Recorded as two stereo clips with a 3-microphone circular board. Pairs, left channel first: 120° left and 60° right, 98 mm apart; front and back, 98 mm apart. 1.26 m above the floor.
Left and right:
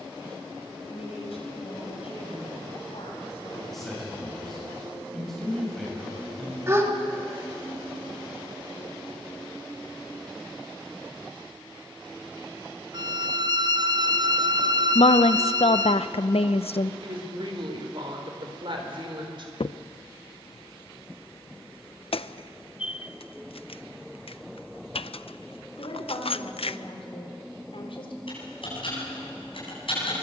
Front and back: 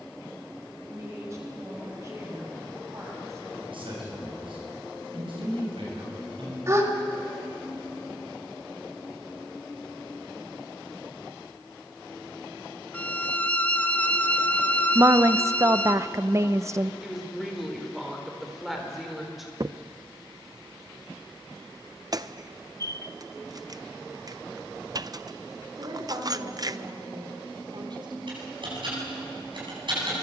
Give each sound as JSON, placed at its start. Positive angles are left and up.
{"t": 0.9, "sound": "a woman speaking", "azimuth_deg": 120, "distance_m": 7.5}
{"t": 3.7, "sound": "a man speaking", "azimuth_deg": -155, "distance_m": 8.0}
{"t": 6.7, "sound": "a gasp", "azimuth_deg": -120, "distance_m": 2.0}
{"t": 12.9, "sound": "a violin", "azimuth_deg": -70, "distance_m": 0.7}
{"t": 14.9, "sound": "a woman speaking", "azimuth_deg": 120, "distance_m": 0.7}
{"t": 17.0, "sound": "a woman speaking", "azimuth_deg": -90, "distance_m": 3.5}
{"t": 19.6, "sound": "a crack", "azimuth_deg": 135, "distance_m": 0.5}
{"t": 25.8, "sound": "a woman speaking", "azimuth_deg": 140, "distance_m": 4.0}
{"t": 28.3, "sound": "typing on a keyboard", "azimuth_deg": 145, "distance_m": 9.0}